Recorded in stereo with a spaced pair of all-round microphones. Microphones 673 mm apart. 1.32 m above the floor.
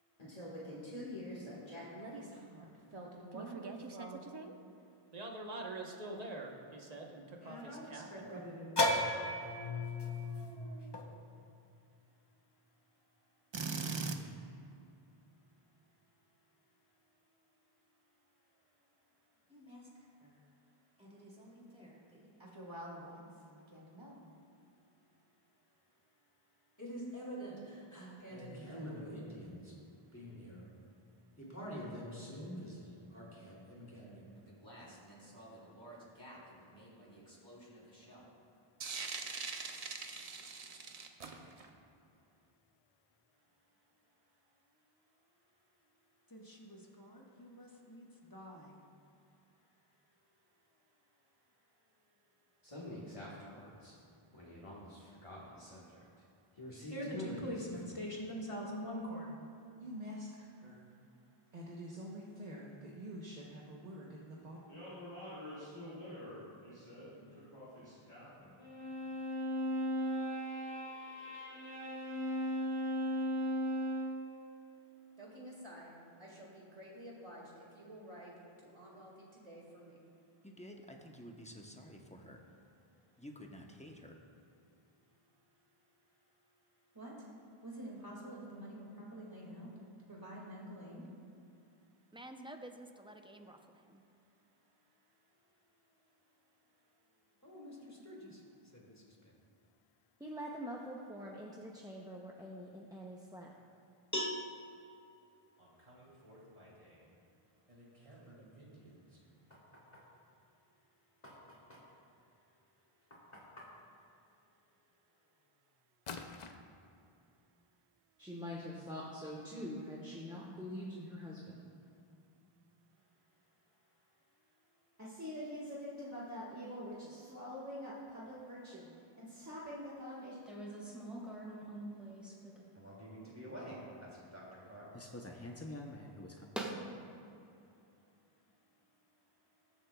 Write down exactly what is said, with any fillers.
Until within two years of Jack Letty's heart felt Did you forget you said such a thing? The other ladder is still there, he said, and took off his cap. And it is only fair that after a while one began to know. It is evident and Cameron Indians being here. A party of them soon visited our camp in Academy. The glass and then saw that a large gap had been made by the explosion of the shell. Since she was gone, he must needs die. Some weeks afterwards, when he had almost forgotten the subject, he received... Here the two policemen stationed themselves in one corner. You massacred her, and it is only fair that you should have a word in the bar. The other ladder is still there, he said, and took off his cap. Joking aside, I shall be greatly obliged if you will write to Aunt Wealthy today for me. You did? I think you would be so sorry for her. You could not hate her. What? Was it impossible if the money were properly laid out to provide medical aid? Man's no business to let a game ruffle him. Oh, Mister Sturgis, said Missus Bennet. He led the muffled form into the chamber where Amy and Annie slept. On coming forth by day, an encampment of Indians. She might have thought so too had she not believed in her husband. I see that he's a victim of that evil which is swallowing up public virtue and stopping the foundation. There was a small garden on the place, but... How long do you need to be away? Asked Doctor Clark. This was a handsome young man who was coming.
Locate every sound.
0.2 s a woman speaking: 70° left (ahead or behind), 1.9 m
1.9 s a woman speaking: 65° right (ahead or behind), 1.0 m
3.3 s a woman speaking: 40° right (ahead or behind), 0.5 m
5.1 s a man speaking: 75° right (ahead or behind), 1.2 m
7.4 s a woman speaking: 70° left (ahead or behind), 3 m
8.8 s a bell: 40° left (ahead or behind), 0.8 m
13.5 s a drill: 45° right (ahead or behind), 0.6 m
19.5 s a woman speaking: 10° right (ahead or behind), 2.5 m
22.4 s a woman speaking: 45° right (ahead or behind), 2 m
26.8 s a woman speaking: 25° left (ahead or behind), 3 m
28.3 s a man speaking: 25° left (ahead or behind), 2.5 m
34.4 s a man speaking: 40° left (ahead or behind), 3.5 m
38.8 s frying: 65° right (ahead or behind), 0.8 m
41.2 s a splash: 60° right (ahead or behind), 0.8 m
46.3 s a woman speaking: 30° left (ahead or behind), 1.4 m
52.6 s a man speaking: 55° left (ahead or behind), 1.6 m
56.9 s a woman speaking: 50° left (ahead or behind), 1.8 m
59.8 s a woman speaking: 80° right, 1.1 m
64.7 s a man speaking: 50° right (ahead or behind), 3.5 m
68.6 s a violin: 65° left (ahead or behind), 2.5 m
75.2 s a woman speaking: 60° right (ahead or behind), 2 m
80.4 s a man speaking: 10° left (ahead or behind), 0.8 m
87.0 s a woman speaking: 30° right (ahead or behind), 2 m
92.1 s a woman speaking: 10° right (ahead or behind), 0.5 m
97.4 s a man speaking: 25° left (ahead or behind), 1.9 m
100.2 s a woman speaking: 5° right (ahead or behind), 0.6 m
104.1 s a cowbell: 25° left (ahead or behind), 0.9 m
105.6 s a man speaking: 85° right, 3 m
107.7 s a man speaking: 55° right (ahead or behind), 2.5 m
109.5 s knocking: 75° left (ahead or behind), 2.5 m
116.1 s a splash: 85° left, 0.8 m
118.2 s a woman speaking: 5° right (ahead or behind), 1.1 m
125.0 s a woman speaking: 25° right (ahead or behind), 1.5 m
130.4 s a woman speaking: centre (ahead or behind), 2.5 m
132.8 s a man speaking: 25° right (ahead or behind), 3 m
134.9 s a man speaking: 25° left (ahead or behind), 0.6 m
136.6 s a snare drum: centre (ahead or behind), 1.0 m